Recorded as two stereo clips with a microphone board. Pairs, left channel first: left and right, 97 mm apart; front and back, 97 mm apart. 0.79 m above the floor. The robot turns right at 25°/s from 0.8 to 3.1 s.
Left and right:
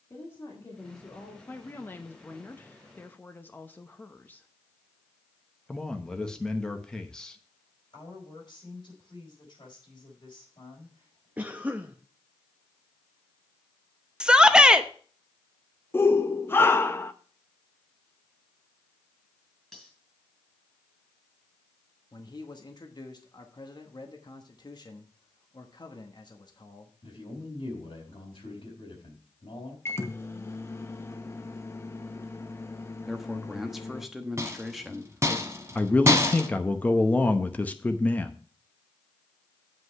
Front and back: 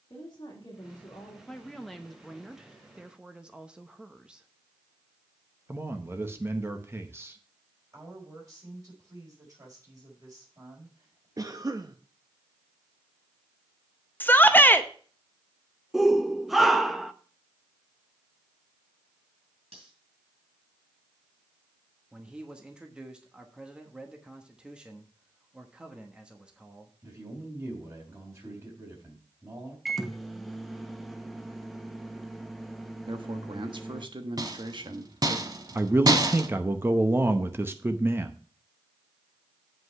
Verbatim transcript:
It is not given to all. My real name is Brainerd, therefore it is also hers. Come on, let us mend our pace. Our work seemed to please the trustees of this fund. Stop it! Ooh, ha! When he was introduced, our president read the Constitution, or Covenant as it was called. If you only knew what I've gone through to get rid of him. And all Therefore, Grant's first administration. I really think I will go along with this good man.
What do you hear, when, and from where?
0.1 s a woman speaking: 40° left, 2.5 m; by 1.4 s 55° left, 2.5 m
1.5 s a woman speaking: 75° left, 0.8 m; by 4.5 s 115° left, 0.8 m
5.7 s a man speaking: 165° left, 1.1 m
7.9 s a woman speaking: 130° left, 4.5 m
11.4 s a cough: 155° right, 0.6 m
14.2 s a shout: 25° right, 0.7 m
15.9 s a shout: 95° left, 0.5 m
19.7 s cutlery clinking: 175° left, 5 m
22.1 s a man speaking: 105° left, 1.2 m
27.0 s a man speaking: 120° left, 4 m
29.9 s a microwave: 90° left, 0.8 m
33.1 s a man speaking: 175° right, 1.1 m
34.4 s a rattle: 145° right, 1.1 m
35.8 s a man speaking: 145° left, 0.8 m